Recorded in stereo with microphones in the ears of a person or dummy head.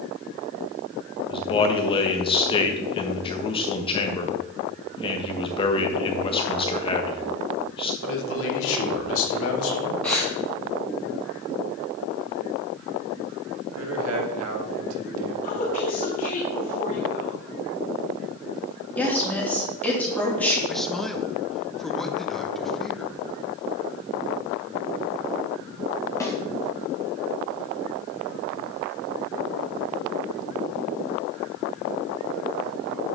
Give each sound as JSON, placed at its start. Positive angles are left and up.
{"t": 1.3, "sound": "a man speaking", "side_deg": 25, "distance_m": 1.2}
{"t": 8.0, "sound": "a man speaking", "side_deg": 75, "distance_m": 2.5}
{"t": 10.0, "sound": "breathing", "side_deg": 5, "distance_m": 4.0}
{"t": 13.8, "sound": "a man speaking", "side_deg": -85, "distance_m": 1.8}
{"t": 15.4, "sound": "a woman speaking", "side_deg": 40, "distance_m": 2.0}
{"t": 19.0, "sound": "a woman speaking", "side_deg": 10, "distance_m": 3.0}
{"t": 20.7, "sound": "a man speaking", "side_deg": 5, "distance_m": 1.5}
{"t": 26.2, "sound": "a snare drum", "side_deg": 15, "distance_m": 1.8}